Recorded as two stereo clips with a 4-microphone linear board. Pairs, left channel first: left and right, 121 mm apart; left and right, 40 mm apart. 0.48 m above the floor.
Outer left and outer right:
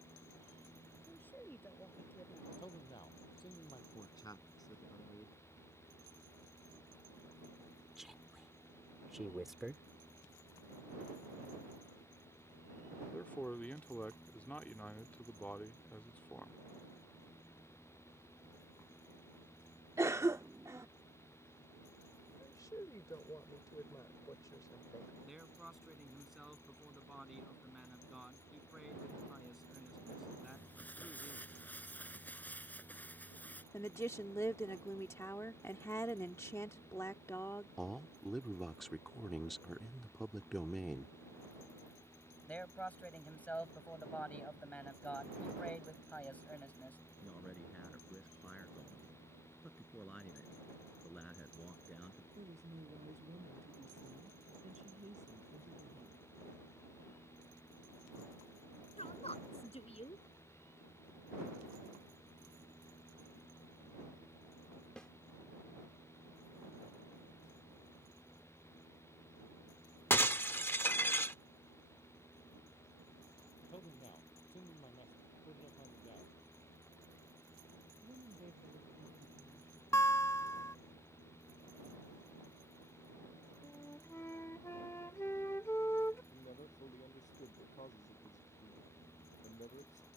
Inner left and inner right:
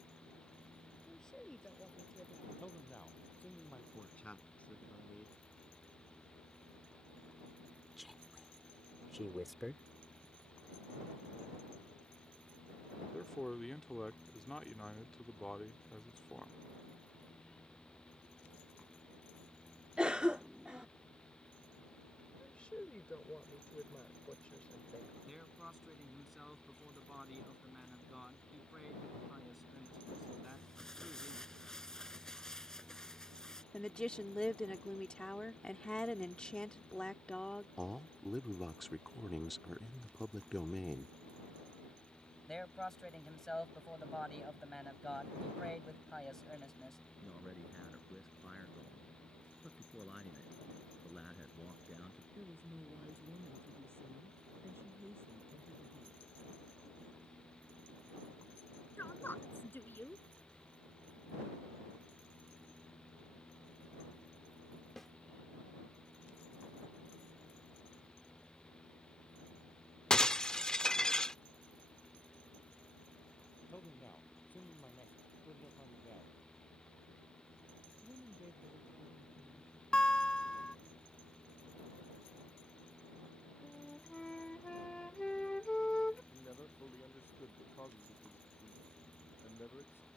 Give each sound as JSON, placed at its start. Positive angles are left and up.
{"t": 1.1, "sound": "a woman speaking", "side_deg": 15}
{"t": 2.6, "sound": "a man speaking", "side_deg": 40}
{"t": 3.9, "sound": "a man speaking", "side_deg": 30}
{"t": 8.0, "sound": "a man speaking", "side_deg": -5}
{"t": 13.1, "sound": "a man speaking", "side_deg": 10}
{"t": 20.0, "sound": "a cough", "side_deg": -25}
{"t": 22.4, "sound": "a woman speaking", "side_deg": 30}
{"t": 25.2, "sound": "a man speaking", "side_deg": -5}
{"t": 30.4, "sound": "crumpling", "side_deg": 15}
{"t": 33.7, "sound": "a woman speaking", "side_deg": 20}
{"t": 37.8, "sound": "a man speaking", "side_deg": 0}
{"t": 42.5, "sound": "a man speaking", "side_deg": 10}
{"t": 47.2, "sound": "a man speaking", "side_deg": 5}
{"t": 52.4, "sound": "a woman speaking", "side_deg": -75}
{"t": 59.0, "sound": "a woman speaking", "side_deg": 60}
{"t": 65.0, "sound": "a snare drum", "side_deg": 5}
{"t": 70.1, "sound": "breaking glass", "side_deg": 20}
{"t": 73.7, "sound": "a man speaking", "side_deg": 50}
{"t": 78.0, "sound": "a woman speaking", "side_deg": -85}
{"t": 79.9, "sound": "a guitar", "side_deg": 25}
{"t": 83.6, "sound": "a flute", "side_deg": 20}
{"t": 86.3, "sound": "a man speaking", "side_deg": 80}